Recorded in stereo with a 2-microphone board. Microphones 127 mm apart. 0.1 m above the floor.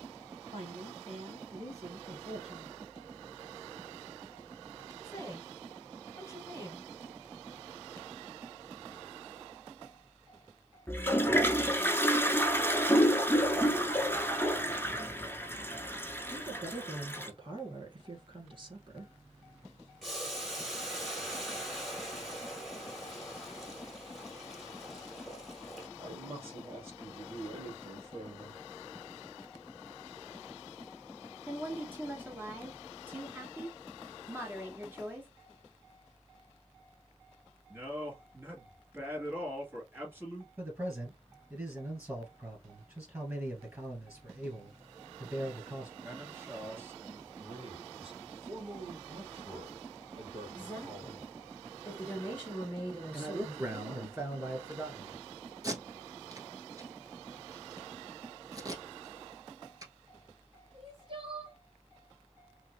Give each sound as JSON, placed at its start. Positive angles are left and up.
{"t": 0.5, "sound": "a woman speaking", "side_deg": -60, "distance_m": 2.0}
{"t": 5.0, "sound": "a woman speaking", "side_deg": 25, "distance_m": 1.4}
{"t": 10.9, "sound": "a toilet flushing", "side_deg": 15, "distance_m": 0.8}
{"t": 16.3, "sound": "a woman speaking", "side_deg": -40, "distance_m": 1.5}
{"t": 20.0, "sound": "boiling", "side_deg": 0, "distance_m": 1.5}
{"t": 26.0, "sound": "a man speaking", "side_deg": -45, "distance_m": 2.0}
{"t": 31.5, "sound": "a woman speaking", "side_deg": -15, "distance_m": 1.9}
{"t": 37.7, "sound": "a man speaking", "side_deg": -15, "distance_m": 1.8}
{"t": 40.6, "sound": "a man speaking", "side_deg": -20, "distance_m": 1.5}
{"t": 46.0, "sound": "a man speaking", "side_deg": -20, "distance_m": 1.5}
{"t": 47.4, "sound": "a man speaking", "side_deg": -50, "distance_m": 3.0}
{"t": 50.5, "sound": "a woman speaking", "side_deg": 10, "distance_m": 1.5}
{"t": 53.1, "sound": "a man speaking", "side_deg": -20, "distance_m": 1.1}
{"t": 55.6, "sound": "tape being pulled", "side_deg": -30, "distance_m": 1.2}
{"t": 60.7, "sound": "crying", "side_deg": -45, "distance_m": 2.5}